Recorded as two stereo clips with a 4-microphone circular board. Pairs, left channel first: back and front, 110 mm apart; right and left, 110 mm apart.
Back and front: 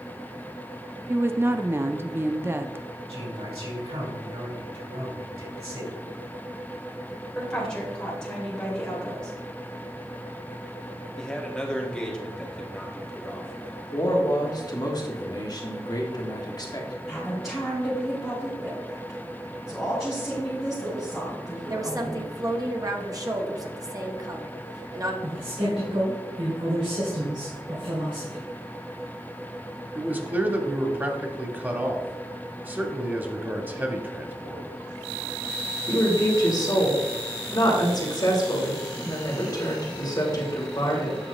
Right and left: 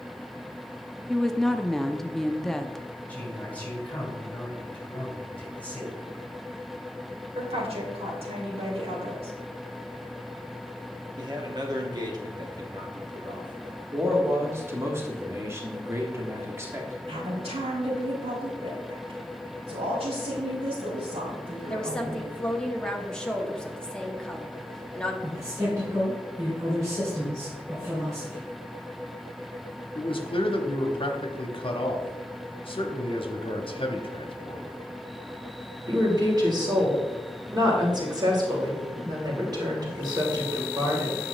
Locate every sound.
1.1 s a woman speaking: 5° right, 0.5 m
3.1 s a man speaking: 15° right, 3.5 m
7.3 s a woman speaking: 100° left, 2.5 m
11.2 s a man speaking: 100° left, 1.5 m
13.9 s a man speaking: 150° left, 1.5 m
17.1 s a woman speaking: 90° left, 4 m
21.7 s a woman speaking: 10° right, 1.1 m
25.2 s a man speaking: 30° left, 2 m
29.9 s a man speaking: 70° right, 1.2 m
35.9 s a woman speaking: 135° left, 2.5 m